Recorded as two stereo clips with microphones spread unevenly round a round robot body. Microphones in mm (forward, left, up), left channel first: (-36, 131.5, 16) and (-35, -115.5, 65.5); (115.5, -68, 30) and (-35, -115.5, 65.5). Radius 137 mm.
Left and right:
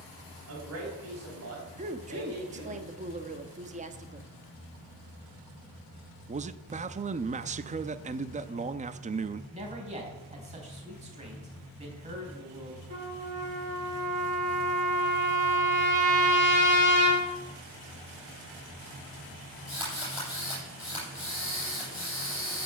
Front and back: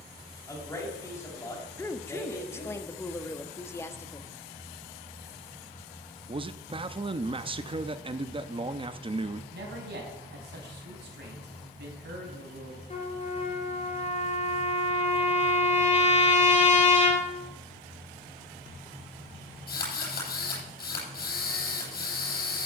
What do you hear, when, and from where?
0.5 s a man speaking: 50° right, 4.5 m
1.8 s a woman speaking: 30° right, 1.1 m
6.3 s a man speaking: 130° right, 0.6 m
9.5 s a man speaking: 155° right, 4 m
12.9 s a trumpet: 30° right, 4.5 m
19.7 s a drill: 5° right, 9 m